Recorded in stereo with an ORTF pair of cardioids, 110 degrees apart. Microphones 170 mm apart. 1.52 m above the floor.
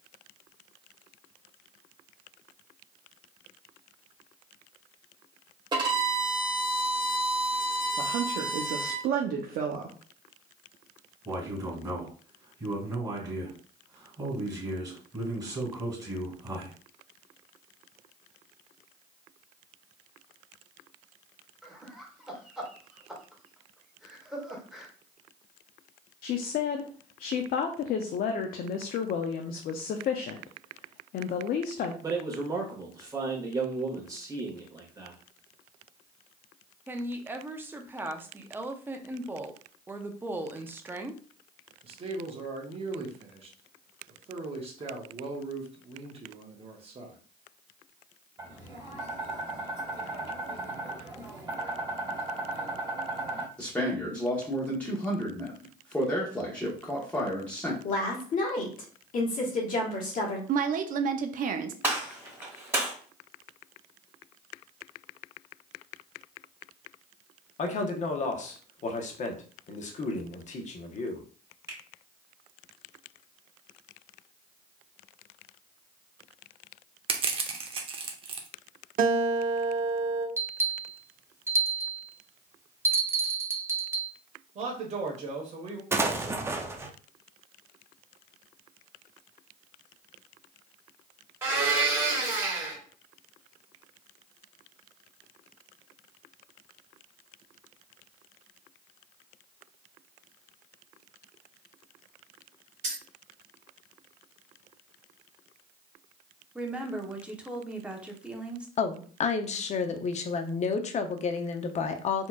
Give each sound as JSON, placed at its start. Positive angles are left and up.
{"t": 5.7, "sound": "a violin", "azimuth_deg": -25, "distance_m": 1.3}
{"t": 8.0, "sound": "a woman speaking", "azimuth_deg": -65, "distance_m": 0.7}
{"t": 11.2, "sound": "a man speaking", "azimuth_deg": -20, "distance_m": 2.5}
{"t": 21.6, "sound": "laughter", "azimuth_deg": 0, "distance_m": 1.8}
{"t": 26.2, "sound": "a woman speaking", "azimuth_deg": 60, "distance_m": 0.6}
{"t": 32.0, "sound": "a man speaking", "azimuth_deg": -20, "distance_m": 1.7}
{"t": 36.9, "sound": "a woman speaking", "azimuth_deg": -10, "distance_m": 0.7}
{"t": 41.8, "sound": "a man speaking", "azimuth_deg": -35, "distance_m": 1.4}
{"t": 48.4, "sound": "tapping", "azimuth_deg": -25, "distance_m": 2.5}
{"t": 53.6, "sound": "a man speaking", "azimuth_deg": 10, "distance_m": 1.2}
{"t": 57.8, "sound": "a woman speaking", "azimuth_deg": 55, "distance_m": 1.5}
{"t": 60.5, "sound": "a woman speaking", "azimuth_deg": -55, "distance_m": 0.6}
{"t": 61.8, "sound": "a gunshot", "azimuth_deg": -15, "distance_m": 2.0}
{"t": 67.6, "sound": "a man speaking", "azimuth_deg": 45, "distance_m": 1.0}
{"t": 71.7, "sound": "a finger snap", "azimuth_deg": -20, "distance_m": 2.0}
{"t": 77.1, "sound": "crushing", "azimuth_deg": -35, "distance_m": 0.8}
{"t": 79.0, "sound": "a guitar", "azimuth_deg": -55, "distance_m": 1.6}
{"t": 80.4, "sound": "a bell", "azimuth_deg": -15, "distance_m": 0.5}
{"t": 84.5, "sound": "a man speaking", "azimuth_deg": -45, "distance_m": 1.2}
{"t": 85.9, "sound": "an explosion", "azimuth_deg": -15, "distance_m": 0.5}
{"t": 91.4, "sound": "a blender", "azimuth_deg": -15, "distance_m": 2.5}
{"t": 102.8, "sound": "keys jangling", "azimuth_deg": -45, "distance_m": 2.0}
{"t": 106.5, "sound": "a woman speaking", "azimuth_deg": -5, "distance_m": 0.9}
{"t": 108.8, "sound": "a woman speaking", "azimuth_deg": 45, "distance_m": 0.6}